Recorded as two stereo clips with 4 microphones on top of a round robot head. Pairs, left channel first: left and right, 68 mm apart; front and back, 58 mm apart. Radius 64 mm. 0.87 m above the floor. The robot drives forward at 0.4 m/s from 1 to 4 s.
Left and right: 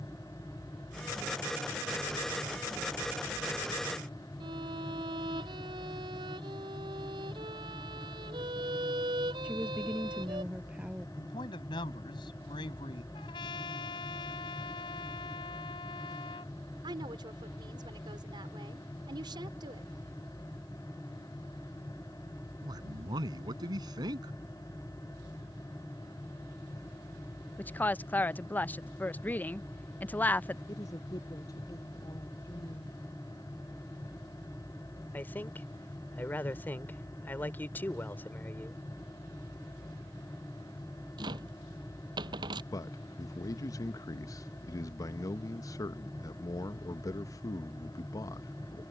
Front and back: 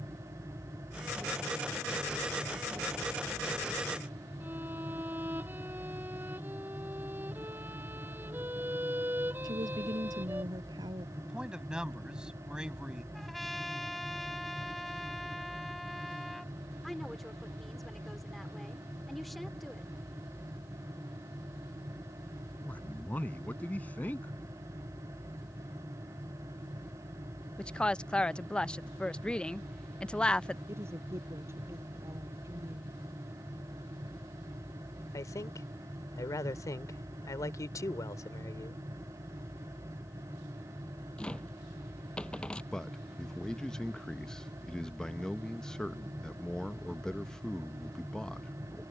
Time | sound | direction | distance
4.4 | a violin | 115° right | ?
9.4 | a woman speaking | 165° right | ?
11.2 | a man speaking | 105° left | ?
13.1 | a trumpet | 90° left | ?
16.8 | a woman speaking | 90° right | ?
22.6 | a man speaking | 70° right | ?
27.6 | a woman speaking | 60° left | ?
30.7 | a woman speaking | 140° left | ?
35.1 | a man speaking | 25° left | ?
41.2 | a cupboard door | 80° right | ?
42.7 | a man speaking | 75° left | ?